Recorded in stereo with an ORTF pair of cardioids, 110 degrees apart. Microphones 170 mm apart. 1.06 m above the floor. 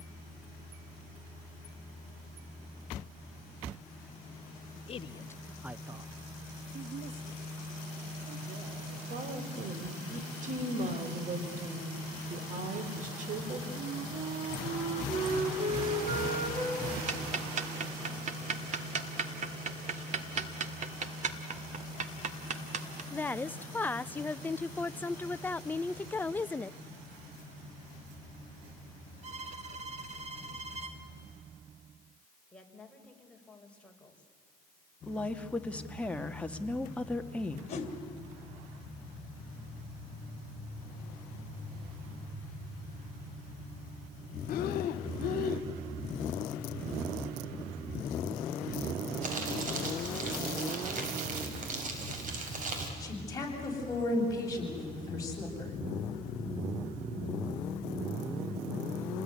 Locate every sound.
4.9 s a man speaking: 40° left, 0.9 m; by 9.0 s 75° right, 3 m
9.1 s a woman speaking: 55° right, 4 m
13.8 s a flute: 50° right, 3.5 m
17.1 s ticking: 50° right, 1.8 m
23.1 s a woman speaking: 10° left, 0.6 m
29.2 s a violin: 45° right, 3 m
32.5 s a woman speaking: 5° left, 4.5 m
35.0 s a woman speaking: 5° left, 1.7 m
37.7 s a whoosh: 45° left, 3 m
44.5 s breathing: 70° left, 1.9 m
49.2 s crumpling: 55° right, 5.5 m
53.0 s a woman speaking: 20° left, 8 m